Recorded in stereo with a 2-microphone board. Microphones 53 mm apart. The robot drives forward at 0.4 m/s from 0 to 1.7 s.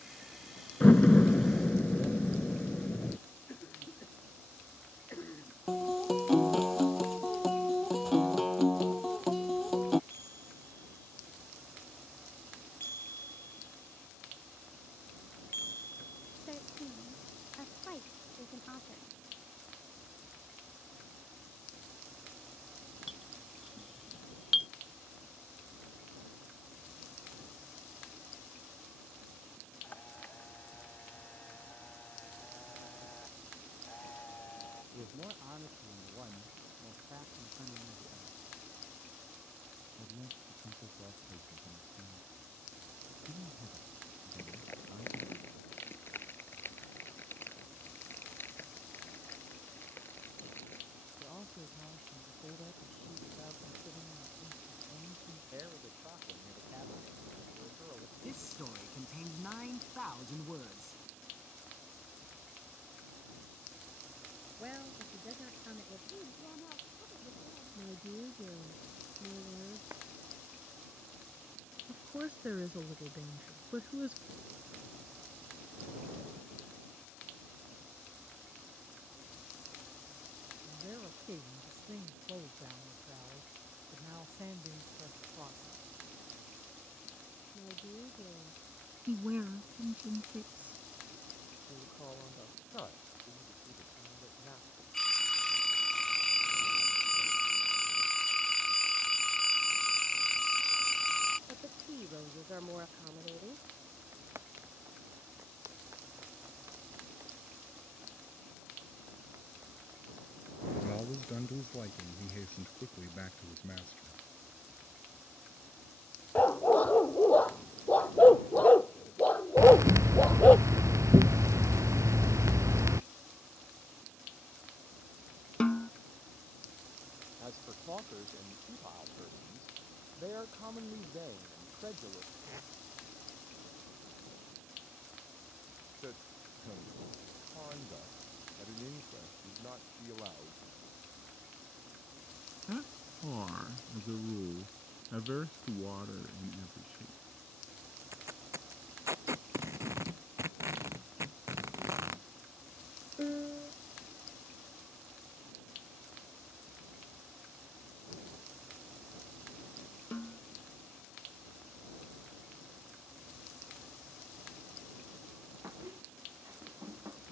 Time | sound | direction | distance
0.8 | a door slam | 30° left (ahead or behind) | ?
3.5 | a cough | 45° left (ahead or behind) | ?
5.7 | a guitar | centre (ahead or behind) | ?
10.1 | a chime | 55° left (ahead or behind) | ?
16.5 | a woman speaking | 20° left (ahead or behind) | ?
23.1 | a clink | 5° right (ahead or behind) | ?
29.8 | a camera shutter | 35° left (ahead or behind) | ?
34.9 | a man speaking | 65° right (ahead or behind) | ?
40.0 | a man speaking | 65° right (ahead or behind) | ?
44.4 | crushing | 45° left (ahead or behind) | ?
51.2 | a woman speaking | 10° left (ahead or behind) | ?
55.5 | a man speaking | 65° right (ahead or behind) | ?
58.2 | a man speaking | centre (ahead or behind) | ?
64.6 | a woman speaking | 20° right (ahead or behind) | ?
66.1 | a woman speaking | 25° left (ahead or behind) | ?
67.8 | a woman speaking | 40° right (ahead or behind) | ?
69.9 | a clap | 70° right (ahead or behind) | ?
71.9 | a woman speaking | 30° right (ahead or behind) | ?
80.7 | a man speaking | 65° right (ahead or behind) | ?
87.5 | a woman speaking | 55° left (ahead or behind) | ?
89.1 | a woman speaking | 35° right (ahead or behind) | ?
91.7 | a woman speaking | 50° left (ahead or behind) | ?
94.9 | a phone ringing | 10° left (ahead or behind) | ?
101.5 | a woman speaking | 50° right (ahead or behind) | ?
104.1 | footsteps | 50° right (ahead or behind) | ?
110.8 | a man speaking | 30° left (ahead or behind) | ?
116.3 | a dog barking | 30° left (ahead or behind) | ?
119.6 | a thud | 85° right | ?
125.6 | a snare drum | 20° left (ahead or behind) | ?
127.4 | a man speaking | 75° right (ahead or behind) | ?
132.4 | tape being pulled | 90° right | ?
135.9 | a man speaking | 50° right (ahead or behind) | ?
142.7 | a man speaking | 10° right (ahead or behind) | ?
148.0 | tape being pulled | 75° right (ahead or behind) | ?
153.2 | a piano | 40° right (ahead or behind) | ?
160.1 | a snare drum | 35° left (ahead or behind) | ?
165.6 | a squeak | 70° right (ahead or behind) | ?